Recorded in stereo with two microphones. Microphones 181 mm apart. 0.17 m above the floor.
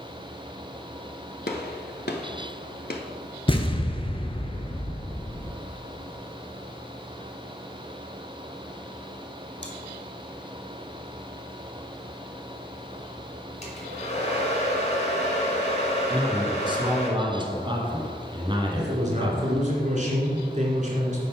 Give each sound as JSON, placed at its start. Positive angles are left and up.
{"t": 1.5, "sound": "a gunshot", "side_deg": 65, "distance_m": 0.9}
{"t": 3.5, "sound": "an explosion", "side_deg": 30, "distance_m": 0.6}
{"t": 9.6, "sound": "chewing", "side_deg": 75, "distance_m": 1.4}
{"t": 13.6, "sound": "a hair dryer", "side_deg": 40, "distance_m": 1.7}
{"t": 16.1, "sound": "a man speaking", "side_deg": -25, "distance_m": 1.5}
{"t": 18.8, "sound": "a man speaking", "side_deg": -45, "distance_m": 2.0}